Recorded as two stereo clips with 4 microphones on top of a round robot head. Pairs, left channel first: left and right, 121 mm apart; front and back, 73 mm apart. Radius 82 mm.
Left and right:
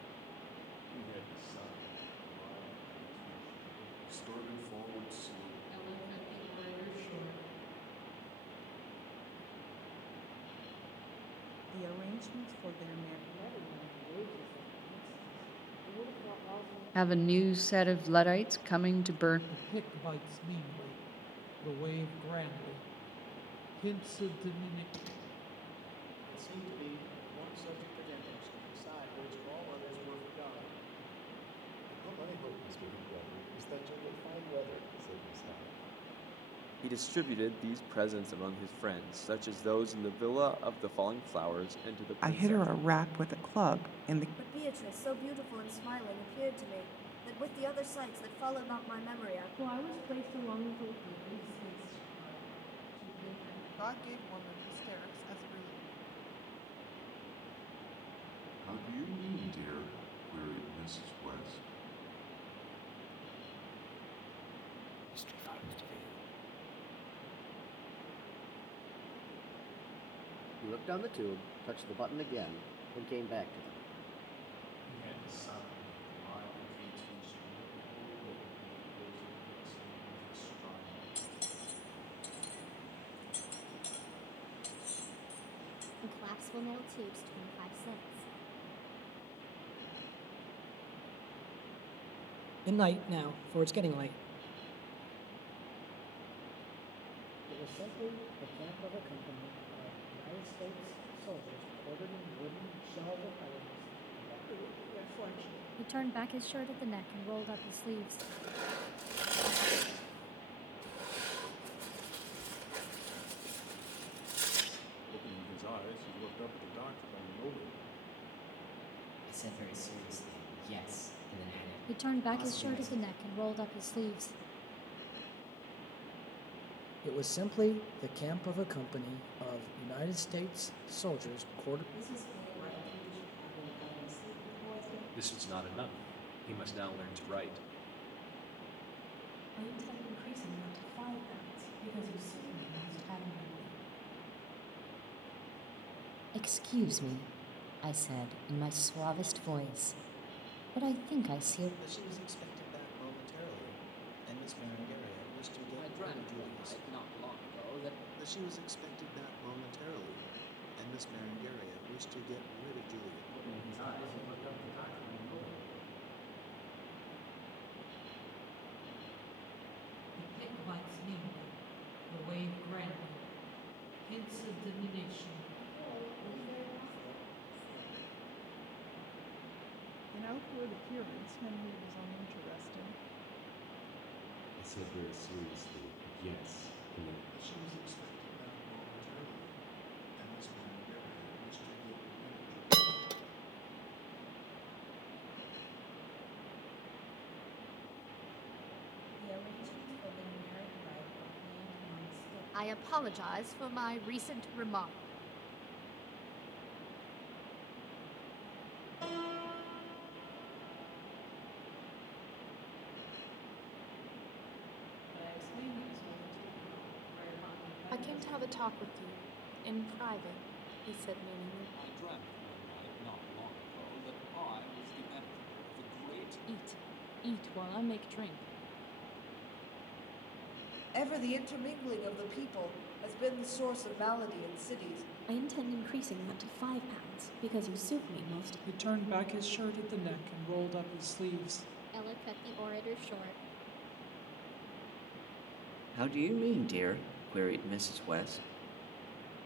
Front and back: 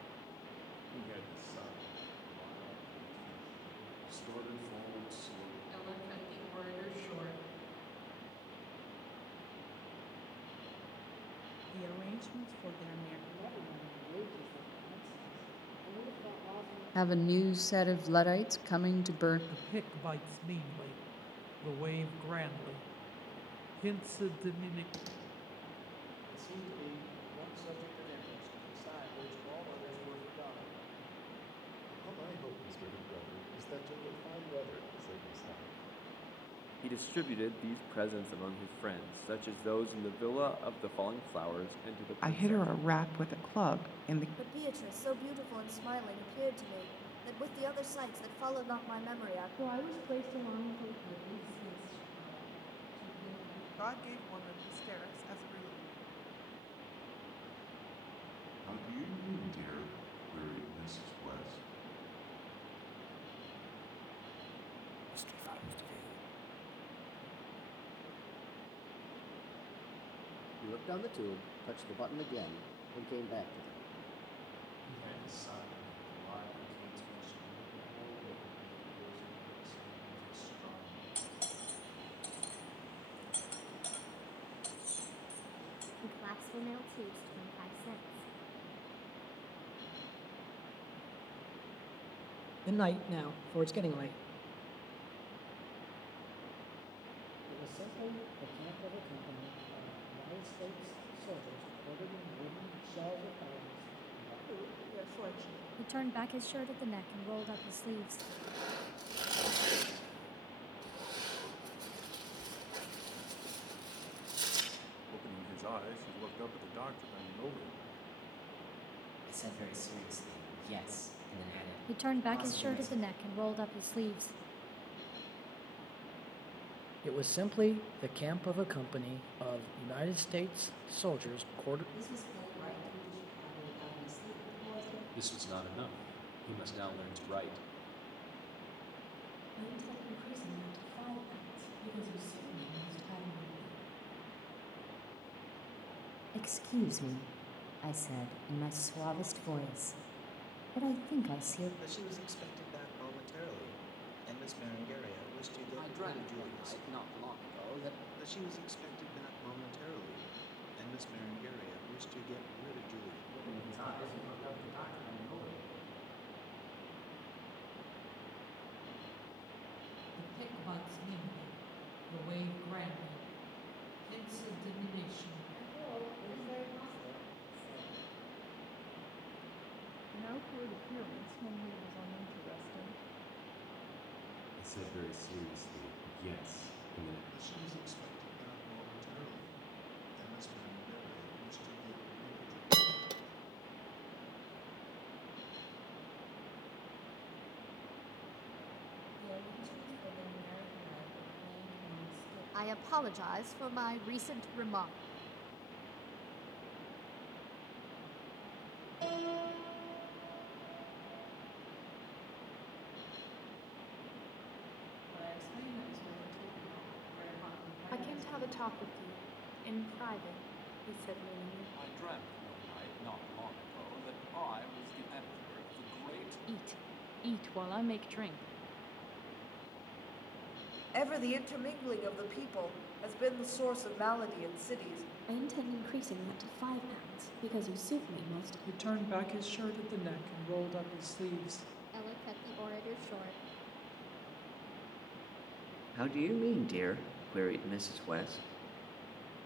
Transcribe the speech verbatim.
We had the sun. Started forward slow. Ellen fifty warrior short. The arrangements for their marriage have a new set of Luddites coming to burn. The hick bites meanly, the wave grandly. Hints of Dominic. It seemed to be one subject for decades to decide which of all others were for God. All I hope, Mister Brother, is that you will find weather, said Miss Howard. He distributed these presents among his friends, such as those in the Villa of the Falling Flowers, and to the I hit her a rap with a club in the... But Beatrice, so beautiful and smiling, appeared to me, that with the other sights that followed not my memory, I... For I was placed along with her. God gave woman hysterics as a relief. How do you mean, dear? Queried Missus West. Mystery Farms T V. He looked down the tube, touched the button again, and came back to them. He had decided that the wild kids must move over the strong. And collapsible metal tubes, twenty-five cents. Good night now, for it's getting late. It was simply the camp of a company of United States soldiers quartered in wooden shells of helmets. He turned back his shirt at the neck and rolled up his sleeves. Opening his eyes, he looked up at the doctor bending over him. I said very seriously, yes, and then added. He turned back his shirt at the neck and rolled up his sleeves. It was simply the camp of a company of United States soldiers quartered. This was not enough. He must now learn to write. I ended up increasing that to five pounds because you certainly must have money. Excuse me, I said in my suavest voice, but I think I see it. But she was expected back momentarily, and Miss Berengaria wished to get rid of Julius. Not long ago that but she was expected back momentarily, and Miss Berengaria wished to get rid of Julius. The wave grandly, hints of diminution. An outward appearance Henry was uninterested. I said very seriously, yes, and then she was expected back momentarily, and Miss Berengaria wished to get rid of the arrangements for their married life. I apologize for my recent remark. I came to have a talk with you, in private, he said meaningly. I dreamt one night, not long ago, that I was the emperor of the great... Eat. Eat while I make drink. Ever the intermingling of the people has been the source of malady in cities. I intend increasing that to five pounds, because you suit me most. He turned back his shirt at the neck and rolled up his sleeves. Ella cut the orator short. How do you mean, dear? Queried Missus West.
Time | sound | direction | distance
0.9 | a man speaking | 115° left | 1.4 m
4.0 | a man speaking | 165° right | 2.5 m
5.7 | a woman speaking | 95° left | 9.5 m
11.7 | a woman speaking | 75° right | 0.8 m
13.3 | a woman speaking | 150° left | 2 m
16.9 | a woman speaking | 10° left | 0.5 m
19.5 | a man speaking | 130° left | 0.9 m
24.9 | tapping | 135° left | 3 m
26.3 | a man speaking | 140° right | 2.5 m
31.9 | a man speaking | 95° right | 1.9 m
36.8 | a man speaking | 50° right | 0.6 m
42.2 | a woman speaking | 45° right | 0.6 m
44.4 | a woman speaking | 160° left | 1.5 m
49.6 | a woman speaking | 165° right | 1.6 m
51.0 | a woman speaking | 165° left | 10 m
53.8 | a woman speaking | 40° left | 1.2 m
58.6 | a man speaking | 140° right | 2.5 m
65.1 | whispering | 165° left | 0.7 m
70.6 | a man speaking | 15° right | 0.6 m
74.8 | a man speaking | 150° left | 6 m
81.2 | cutlery clinking | 75° left | 3 m
86.0 | a woman speaking | 120° right | 0.7 m
92.7 | a man speaking | 80° right | 0.6 m
97.5 | a man speaking | 170° right | 1.5 m
104.5 | a woman speaking | 145° left | 3.5 m
105.8 | a woman speaking | 155° right | 0.5 m
108.2 | tearing paper | 165° right | 3 m
115.1 | a man speaking | 130° left | 1.3 m
119.3 | a man speaking | 125° left | 4.5 m
121.9 | a woman speaking | 120° left | 0.9 m
127.0 | a man speaking | 120° left | 0.6 m
131.9 | a woman speaking | 140° left | 8 m
135.2 | a man speaking | 175° right | 1.6 m
139.6 | a woman speaking | straight behind | 7.5 m
146.3 | a woman speaking | 50° right | 1.1 m
151.8 | a man speaking | 75° left | 1.8 m
155.8 | a man speaking | 145° left | 1.5 m
158.2 | a man speaking | 70° right | 1.0 m
163.3 | a man speaking | 130° left | 9 m
170.2 | a man speaking | 150° left | 6 m
175.5 | a woman speaking | 75° left | 4.5 m
180.1 | a woman speaking | 115° right | 0.9 m
184.6 | a man speaking | 60° left | 1.8 m
187.3 | a man speaking | 145° left | 4.5 m
192.7 | a bell | 150° right | 0.5 m
199.2 | a woman speaking | 155° left | 4 m
202.5 | a woman speaking | 175° right | 0.6 m
209.0 | a piano | 155° left | 6.5 m
215.1 | a woman speaking | 130° left | 8 m
217.9 | a woman speaking | 65° right | 1.1 m
221.8 | a man speaking | 65° left | 2 m
226.5 | a woman speaking | 110° left | 0.7 m
230.9 | a woman speaking | 65° left | 1.8 m
235.3 | a woman speaking | 140° right | 1.3 m
238.7 | a woman speaking | 95° right | 1.2 m
241.9 | a woman speaking | 135° right | 0.9 m
245.9 | a man speaking | 105° right | 1.1 m